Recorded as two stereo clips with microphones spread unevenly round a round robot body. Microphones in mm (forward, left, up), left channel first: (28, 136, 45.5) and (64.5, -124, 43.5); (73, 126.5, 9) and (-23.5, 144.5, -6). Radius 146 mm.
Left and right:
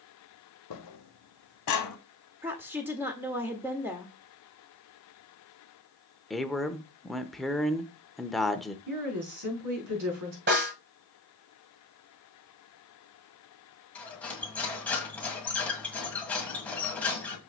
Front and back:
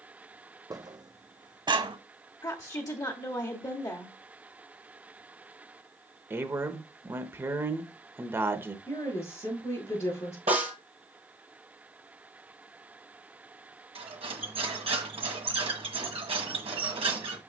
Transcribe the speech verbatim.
Perhaps you did not know I had been there. A-word went peering and dodging. Here it is simply the difference.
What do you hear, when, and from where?
0.7 s footsteps: 110° left, 1.1 m; by 2.0 s 130° left, 1.7 m
2.4 s a woman speaking: 10° right, 1.5 m
6.3 s a man speaking: 170° right, 0.9 m
8.9 s a woman speaking: 80° right, 4.5 m
10.5 s a snare drum: 135° right, 5.5 m
13.9 s cutlery clinking: 175° right, 1.6 m